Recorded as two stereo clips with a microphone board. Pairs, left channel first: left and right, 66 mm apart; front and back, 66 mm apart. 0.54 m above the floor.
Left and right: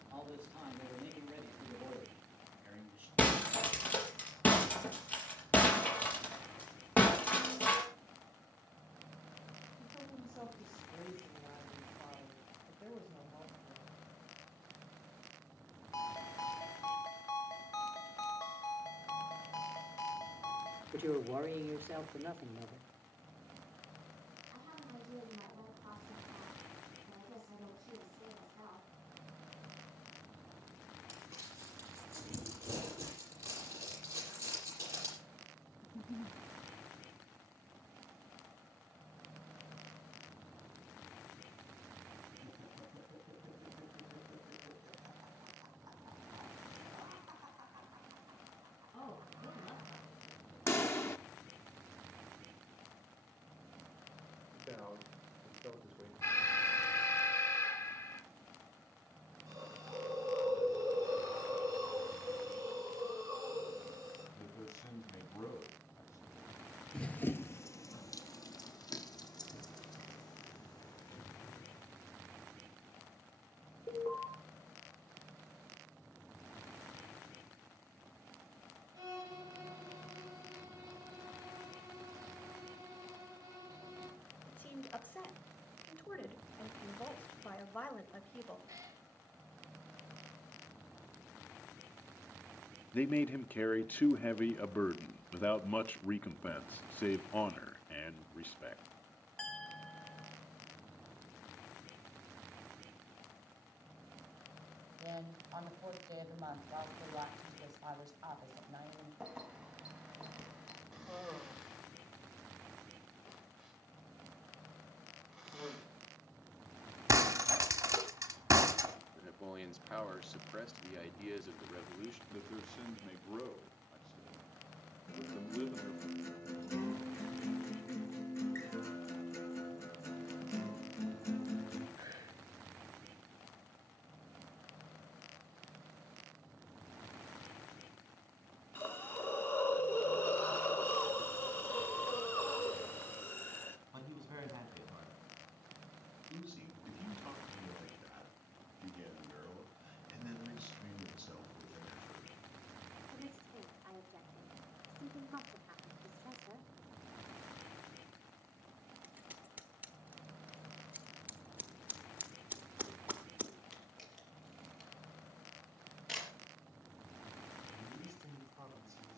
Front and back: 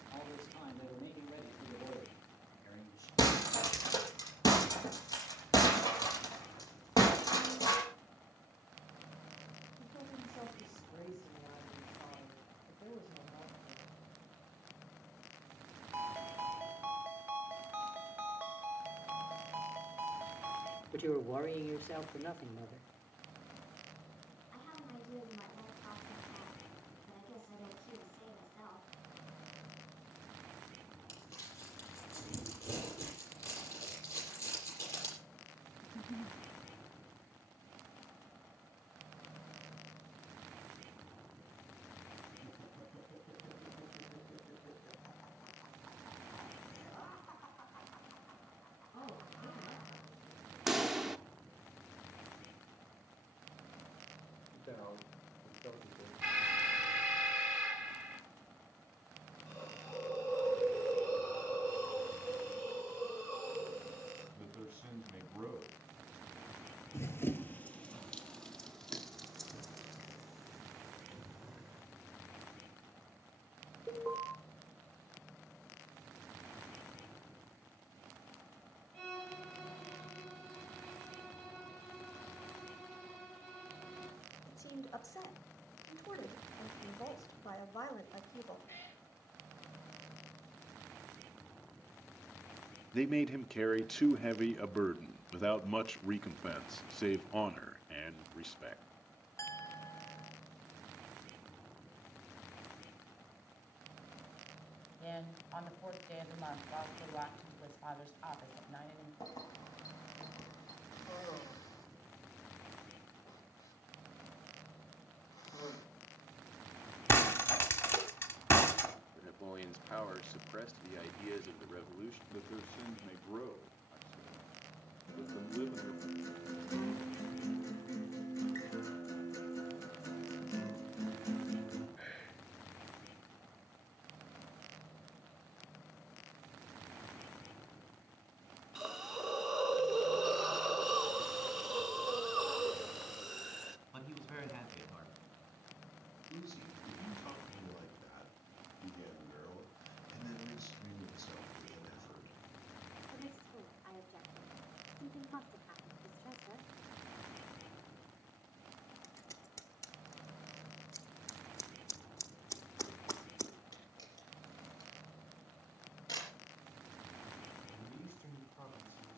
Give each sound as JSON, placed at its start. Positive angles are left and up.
{"t": 0.1, "sound": "a man speaking", "azimuth_deg": -20, "distance_m": 4.5}
{"t": 3.2, "sound": "breaking glass", "azimuth_deg": 25, "distance_m": 4.0}
{"t": 9.8, "sound": "a woman speaking", "azimuth_deg": 10, "distance_m": 3.0}
{"t": 15.9, "sound": "a ringtone", "azimuth_deg": 125, "distance_m": 0.7}
{"t": 20.9, "sound": "a man speaking", "azimuth_deg": -45, "distance_m": 1.6}
{"t": 24.5, "sound": "a woman speaking", "azimuth_deg": -65, "distance_m": 8.0}
{"t": 31.1, "sound": "crumpling", "azimuth_deg": -40, "distance_m": 9.0}
{"t": 35.8, "sound": "a giggle", "azimuth_deg": 30, "distance_m": 0.9}
{"t": 42.4, "sound": "laughter", "azimuth_deg": -65, "distance_m": 7.0}
{"t": 48.9, "sound": "a woman speaking", "azimuth_deg": 20, "distance_m": 6.0}
{"t": 50.7, "sound": "a pop", "azimuth_deg": 100, "distance_m": 0.8}
{"t": 54.5, "sound": "a man speaking", "azimuth_deg": -10, "distance_m": 2.5}
{"t": 56.2, "sound": "an alarm", "azimuth_deg": 100, "distance_m": 2.5}
{"t": 59.5, "sound": "a hiss", "azimuth_deg": -55, "distance_m": 8.5}
{"t": 64.3, "sound": "a man speaking", "azimuth_deg": 105, "distance_m": 3.0}
{"t": 66.9, "sound": "running footsteps", "azimuth_deg": 15, "distance_m": 0.6}
{"t": 73.9, "sound": "an alarm", "azimuth_deg": 85, "distance_m": 5.0}
{"t": 78.9, "sound": "a violin", "azimuth_deg": -60, "distance_m": 8.5}
{"t": 84.5, "sound": "a woman speaking", "azimuth_deg": 25, "distance_m": 2.5}
{"t": 88.7, "sound": "a cat meowing", "azimuth_deg": -55, "distance_m": 1.8}
{"t": 92.9, "sound": "a man speaking", "azimuth_deg": 80, "distance_m": 0.7}
{"t": 99.4, "sound": "a clink", "azimuth_deg": 15, "distance_m": 1.0}
{"t": 105.0, "sound": "a woman speaking", "azimuth_deg": -70, "distance_m": 3.0}
{"t": 109.2, "sound": "keys jangling", "azimuth_deg": -15, "distance_m": 3.0}
{"t": 110.9, "sound": "a cough", "azimuth_deg": -5, "distance_m": 3.0}
{"t": 117.1, "sound": "breaking glass", "azimuth_deg": -55, "distance_m": 1.7}
{"t": 119.2, "sound": "a man speaking", "azimuth_deg": -10, "distance_m": 1.0}
{"t": 122.3, "sound": "a man speaking", "azimuth_deg": 15, "distance_m": 1.2}
{"t": 125.1, "sound": "a guitar", "azimuth_deg": 40, "distance_m": 4.5}
{"t": 132.0, "sound": "whispering", "azimuth_deg": -75, "distance_m": 3.5}
{"t": 138.8, "sound": "a hiss", "azimuth_deg": 100, "distance_m": 0.8}
{"t": 143.9, "sound": "a man speaking", "azimuth_deg": -75, "distance_m": 3.5}
{"t": 146.3, "sound": "a man speaking", "azimuth_deg": -20, "distance_m": 4.5}
{"t": 153.1, "sound": "a woman speaking", "azimuth_deg": -50, "distance_m": 1.5}
{"t": 159.0, "sound": "scissors", "azimuth_deg": -30, "distance_m": 1.2}
{"t": 163.7, "sound": "a camera shutter", "azimuth_deg": 0, "distance_m": 4.5}
{"t": 167.7, "sound": "a man speaking", "azimuth_deg": -50, "distance_m": 3.0}